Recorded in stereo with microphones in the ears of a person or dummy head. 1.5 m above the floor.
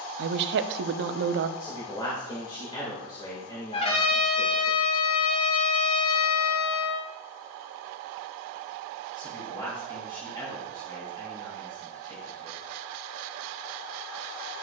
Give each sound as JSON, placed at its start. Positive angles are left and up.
{"t": 0.2, "sound": "a woman speaking", "side_deg": -60, "distance_m": 0.6}
{"t": 1.6, "sound": "a man speaking", "side_deg": 25, "distance_m": 1.8}
{"t": 3.7, "sound": "a trumpet", "side_deg": 30, "distance_m": 1.3}
{"t": 9.2, "sound": "a man speaking", "side_deg": 25, "distance_m": 3.0}